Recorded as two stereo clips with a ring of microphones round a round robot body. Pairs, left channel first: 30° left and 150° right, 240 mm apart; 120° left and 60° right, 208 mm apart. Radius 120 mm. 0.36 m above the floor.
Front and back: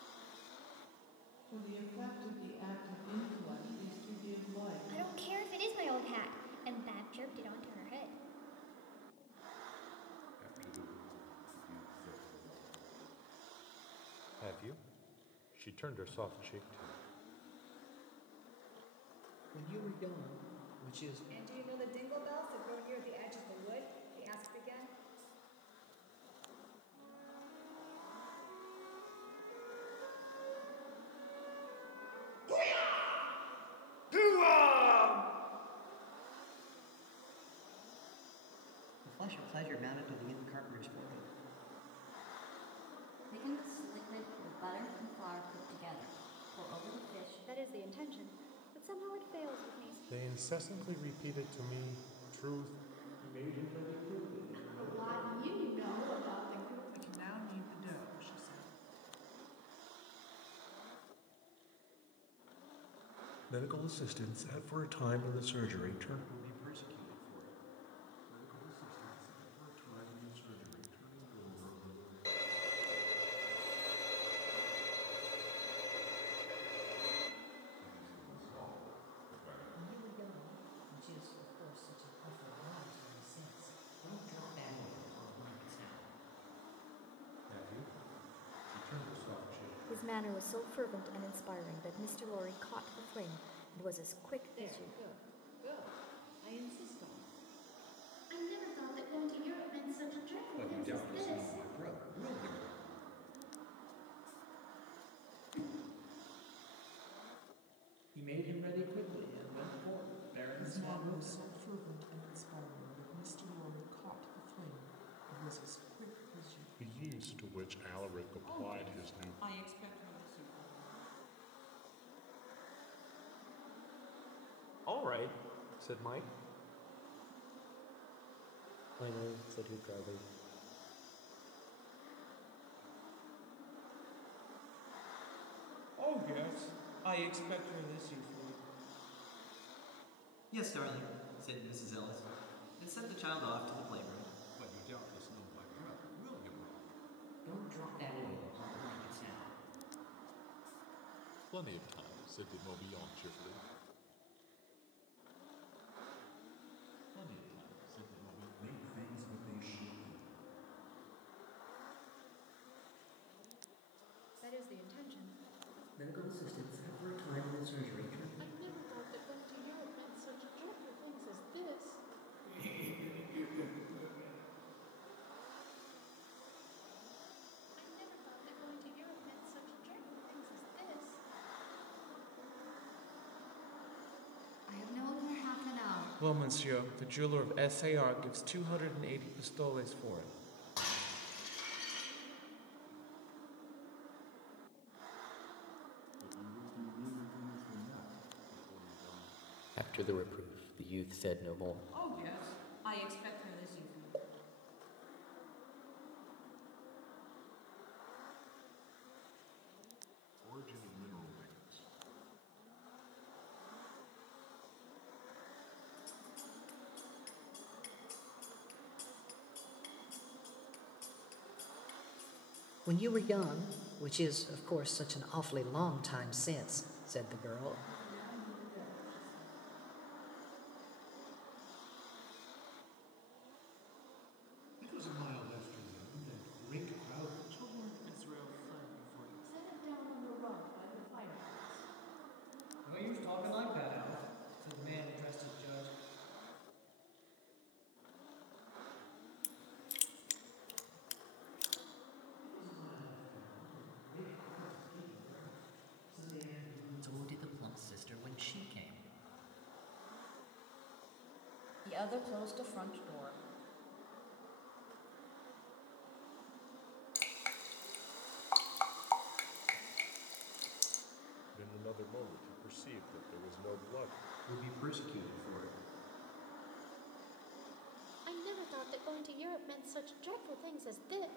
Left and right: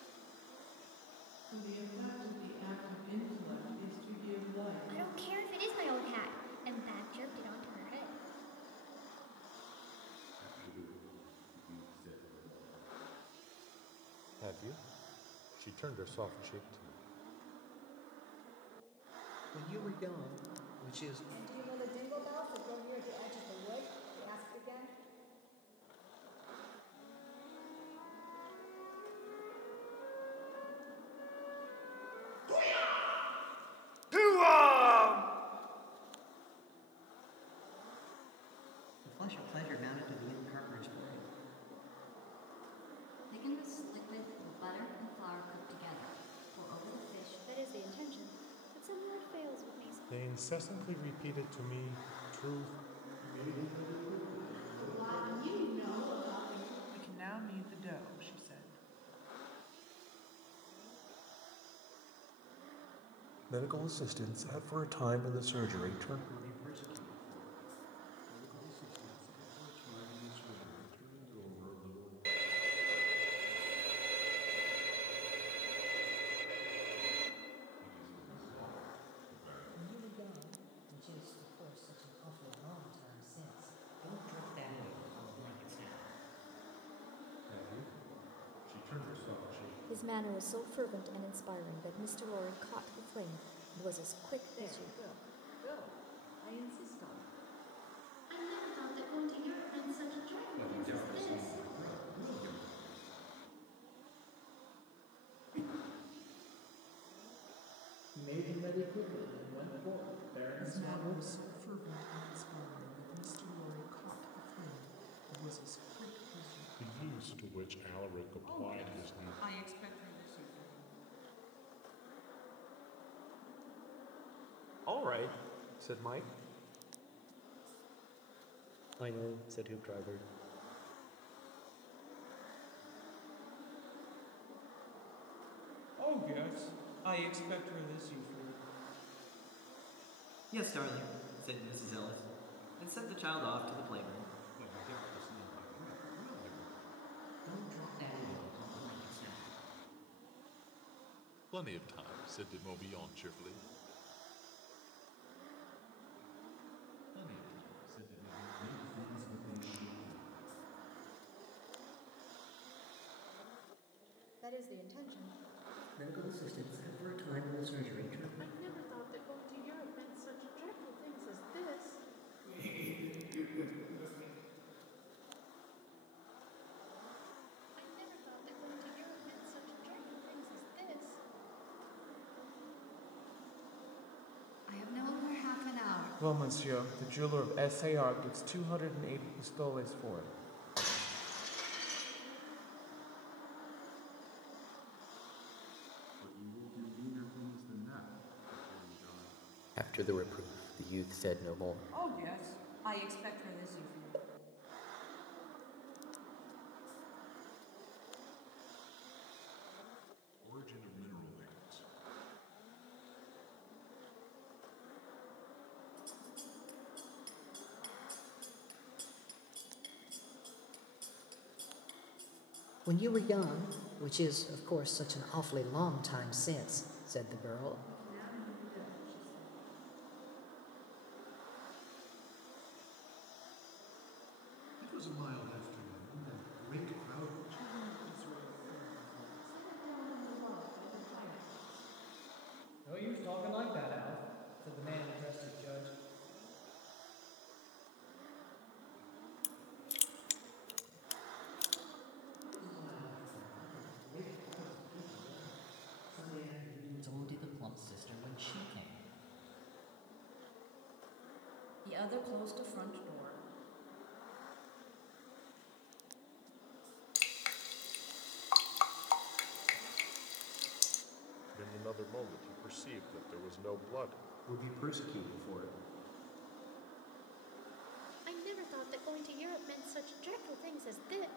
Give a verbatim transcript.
So the effect of the act of intellect is to give life. I don't care if it is my old hat. And Bab jerked it onto her head. Have you? She turned her soft cheek to me. When you were young, which is... And do you know the dingle bells that grow near the edge of the wood? He asked again. The flush of pleasure mounted to the young carpenter's forehead. Thicken this liquid with butter and flour put together. Pour over the fish. That is the intention. But somehow it fails with me. They incessantly repeated to me truth. What you know about it. We can now knead the dough, she said. Medical assistants sat for a time in the surgery turning to be persecuted for. Medical assistants sat for a time in the surgery turning over a little. His manner was so fervent and inspiring that Mister Lorry caught the flame and was as quick there, as you. Go, go. I insist on it. I never thought that going to Europe meant such a journey as this. He made him ready quickly and went forward. His manner was so fervent and inspiring that Mister Lorry caught the flame and was as quick as you. The use to which Alaric applied oh, yes. his new. I expect you to see that. All right, said Mike. I know, said Hoopdriver. Oh yes, I expect her this evening. Yes, darling, said Missus Ellis, and sent the child off to the playroom. Don't drop that oil like it's not. Plenty of time, said de Maubuon cheerfully. Plenty of time, said de Maubuon. Make things what they should be. That is the intention. Medical assistants sat for a time in the surgery. I never thought that going to Europe meant such dreadful things as this. Well, monsieur, the jeweler of S A R gives two hundred eighty pistoles for it. But you will do meaner things than that before you die. After the reproof, the youth said no more. Oh, yes. I expect her this evening. Origin of mineral banks. When you were young, which is, of course, such an awfully long time since, said the girl. It was a mild afternoon, and a great crowd of children was No use talking like that, Alice, said the man addressed as judge. The other closed the front door. In another moment, he perceived that there was no blood. Would be persecuted for it. I never thought that going to Europe meant such dreadful things as this.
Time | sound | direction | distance
1.5 | a woman speaking | 40° right | 8.5 m
4.9 | a woman speaking | 100° right | 1.8 m
10.4 | a man speaking | 105° right | 6.5 m
14.4 | a man speaking | 40° right | 0.8 m
19.5 | a man speaking | 35° left | 1.5 m
21.3 | a woman speaking | 120° right | 1.7 m
26.9 | a flute | straight behind | 4 m
32.5 | a shout | 95° right | 6 m
34.1 | a shout | 30° left | 1.4 m
39.0 | a man speaking | 160° left | 2.5 m
43.3 | a woman speaking | 130° left | 2.5 m
47.5 | a woman speaking | 70° right | 1.3 m
50.1 | a man speaking | 155° left | 1.2 m
53.2 | a man speaking | 60° right | 9 m
54.5 | a woman speaking | 105° right | 7.5 m
56.9 | a woman speaking | 25° left | 2.5 m
63.5 | a man speaking | 5° left | 1.2 m
66.3 | a man speaking | 145° right | 3 m
68.3 | a man speaking | 5° left | 5 m
72.2 | a violin | 40° right | 1.2 m
77.8 | a man speaking | 70° right | 10 m
79.8 | a man speaking | 120° right | 1.4 m
84.0 | a man speaking | 20° right | 7.5 m
87.5 | a man speaking | 105° right | 5.5 m
89.9 | a woman speaking | 45° right | 0.9 m
94.6 | a woman speaking | 175° right | 1.5 m
98.3 | a woman speaking | 95° right | 6 m
100.6 | a man speaking | 60° right | 5.5 m
105.5 | a whoosh | 10° right | 4 m
108.2 | a man speaking | 135° right | 5.5 m
110.6 | a woman speaking | 90° right | 2 m
116.8 | a man speaking | 120° left | 1.4 m
118.4 | a woman speaking | 95° left | 3 m
124.9 | a woman speaking | 20° right | 1.3 m
129.0 | a man speaking | 35° left | 1.1 m
136.0 | a woman speaking | 100° right | 1.8 m
140.5 | a man speaking | 20° left | 4 m
144.6 | a man speaking | 110° right | 2.5 m
147.4 | a man speaking | 90° right | 6.5 m
151.5 | a man speaking | 30° left | 0.9 m
157.2 | a man speaking | 40° right | 2.5 m
158.6 | a man speaking | 95° right | 7 m
164.4 | a woman speaking | 5° left | 1.6 m
166.0 | a man speaking | 25° right | 5.5 m
168.4 | a woman speaking | 175° left | 1.5 m
172.4 | laughter | 110° right | 8 m
177.8 | a woman speaking | 20° right | 2.5 m
184.7 | a woman speaking | 80° left | 2.5 m
186.2 | a woman speaking | 130° right | 1.1 m
190.8 | breaking glass | 35° left | 7 m
196.2 | a man speaking | 90° right | 3.5 m
199.8 | a man speaking | 70° left | 0.9 m
201.9 | a woman speaking | 15° left | 3.5 m
204.1 | a pop | 90° right | 1.1 m
210.4 | a man speaking | 125° left | 3 m
216.0 | scissors | 5° left | 3.5 m
222.9 | a man speaking | 115° left | 0.8 m
227.9 | a woman speaking | 50° right | 7 m
234.8 | a man speaking | 95° right | 4.5 m
237.4 | a woman speaking | 175° right | 3 m
239.4 | a woman speaking | 105° right | 8.5 m
242.8 | a man speaking | 155° right | 5.5 m
249.4 | crushing | 75° left | 0.7 m
252.4 | a man speaking | straight ahead | 7.5 m
257.0 | a man speaking | 125° right | 2.5 m
261.9 | a woman speaking | 60° right | 1.9 m
267.1 | dripping | 110° left | 0.7 m
271.5 | a man speaking | 30° left | 1.0 m
274.5 | a man speaking | 50° left | 3.5 m
278.3 | a woman speaking | 90° right | 1.0 m